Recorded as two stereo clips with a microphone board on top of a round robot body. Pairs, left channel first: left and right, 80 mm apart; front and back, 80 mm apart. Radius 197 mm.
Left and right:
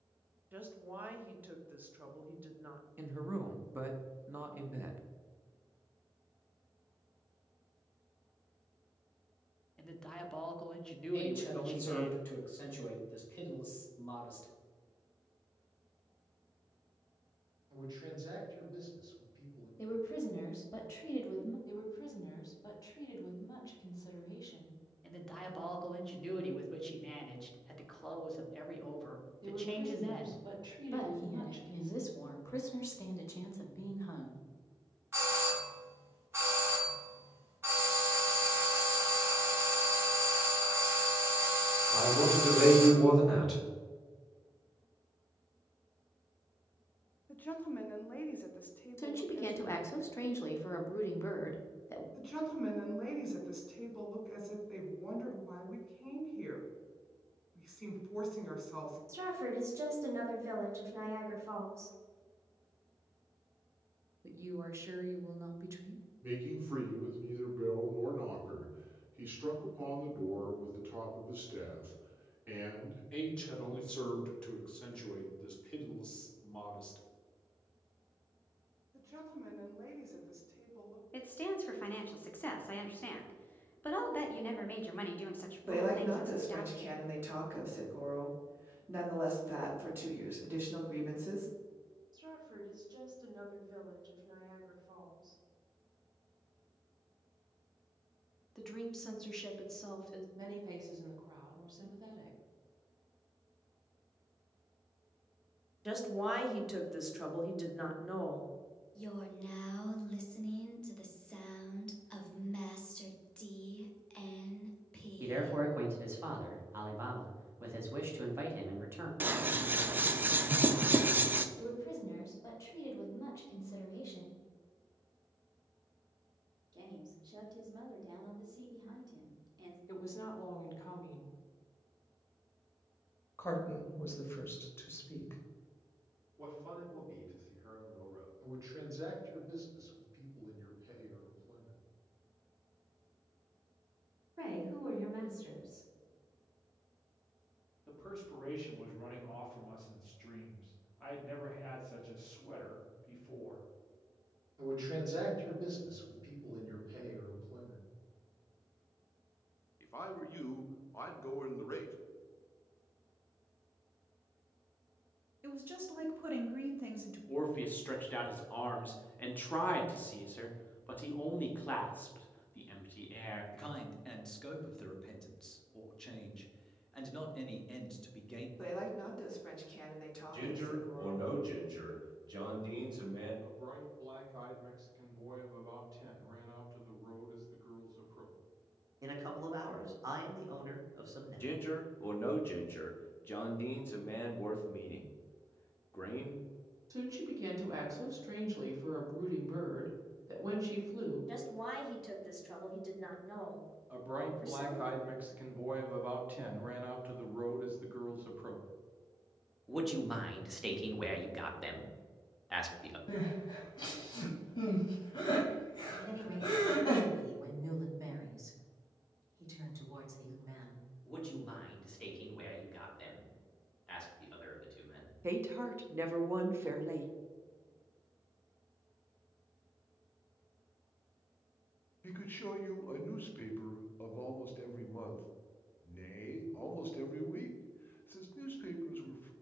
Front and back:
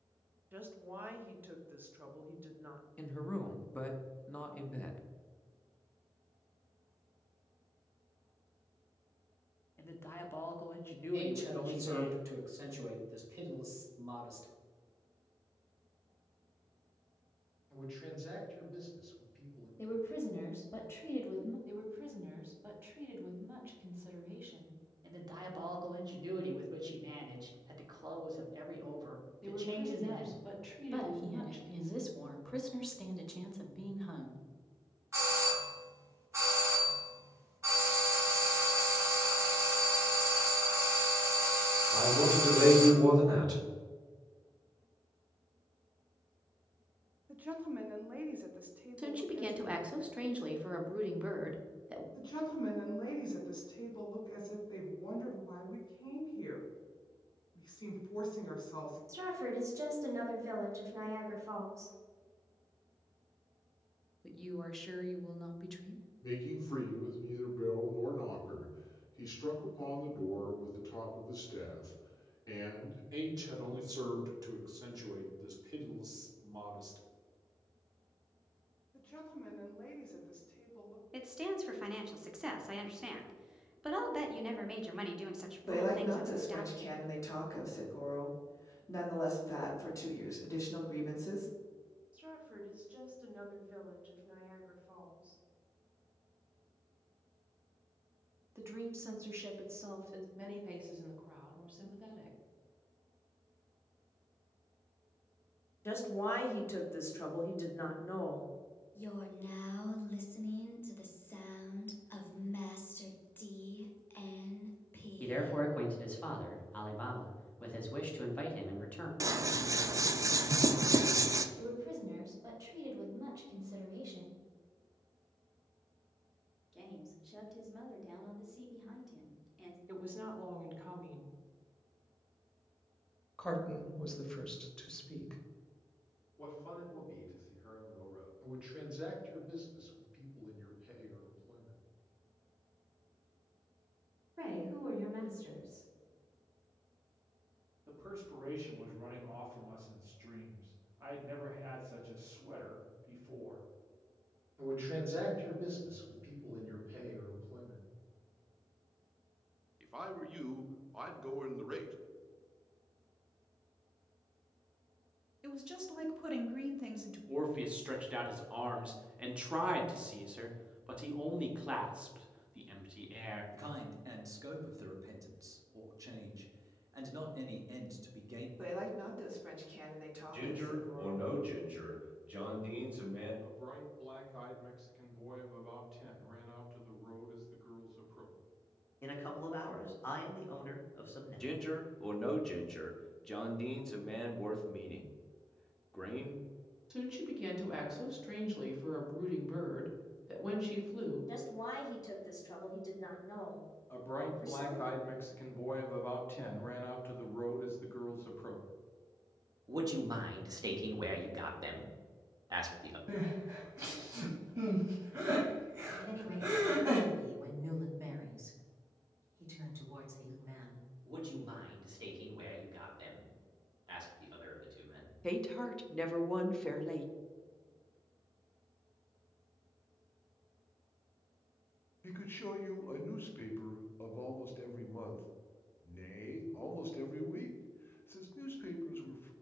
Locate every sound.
0.5 s a woman speaking: 140° right, 0.9 m
3.0 s a man speaking: 55° right, 0.8 m
9.8 s a man speaking: 15° left, 0.9 m
11.1 s a man speaking: 145° left, 1.9 m
17.7 s a man speaking: 85° right, 1.8 m
19.8 s a woman speaking: 35° left, 1.1 m
21.7 s a woman speaking: 125° left, 1.3 m
25.0 s a man speaking: 175° left, 1.2 m
29.4 s a woman speaking: 90° right, 1.6 m
30.9 s a woman speaking: 85° left, 1.1 m
35.1 s a doorbell: 140° right, 1.7 m
41.9 s a man speaking: straight behind, 1.9 m
47.3 s a woman speaking: 135° left, 0.9 m
49.0 s a woman speaking: 115° left, 0.9 m
52.1 s a woman speaking: 5° right, 2.0 m
59.1 s a woman speaking: 140° right, 1.6 m
64.2 s a woman speaking: 85° right, 0.9 m
66.2 s a man speaking: 30° right, 1.6 m
73.1 s a man speaking: 165° left, 1.7 m
78.9 s a woman speaking: 70° right, 1.7 m
81.1 s a woman speaking: 110° left, 1.0 m
85.6 s a woman speaking: 35° right, 1.3 m
92.1 s a woman speaking: 110° right, 1.5 m
98.5 s a woman speaking: 170° left, 1.3 m
100.3 s a woman speaking: 110° right, 1.2 m
105.8 s a woman speaking: 5° right, 1.2 m
109.0 s a woman speaking: 25° left, 1.2 m
115.2 s a man speaking: 60° right, 1.2 m
119.2 s scissors: 150° right, 0.5 m
121.5 s a woman speaking: 140° left, 1.8 m
126.7 s a woman speaking: 95° right, 1.7 m
129.9 s a woman speaking: 120° left, 1.0 m
133.4 s a woman speaking: 70° left, 1.1 m
136.4 s a man speaking: 40° right, 1.7 m
138.4 s a man speaking: 110° right, 1.8 m
144.4 s a woman speaking: 135° right, 1.7 m
147.9 s a man speaking: 175° left, 1.6 m
154.6 s a man speaking: 125° right, 1.7 m
159.8 s a man speaking: 105° left, 0.9 m
165.4 s a woman speaking: 110° right, 1.1 m
167.3 s a man speaking: 125° left, 1.1 m
173.5 s a man speaking: 170° left, 1.2 m
178.6 s a woman speaking: 155° left, 1.5 m
180.3 s a man speaking: 110° right, 1.9 m
183.4 s a man speaking: 95° right, 2.0 m
189.0 s a man speaking: 55° right, 1.2 m
191.4 s a man speaking: 80° left, 0.9 m
196.9 s a woman speaking: 100° right, 1.8 m
201.3 s a woman speaking: 5° right, 2.0 m
203.9 s a man speaking: 35° right, 1.2 m
209.7 s a man speaking: straight behind, 1.1 m
213.1 s crying: 125° left, 1.2 m
216.0 s a woman speaking: 130° right, 1.7 m
221.1 s a man speaking: 170° left, 1.9 m
225.2 s a woman speaking: 75° right, 0.8 m
232.0 s a man speaking: 40° left, 1.0 m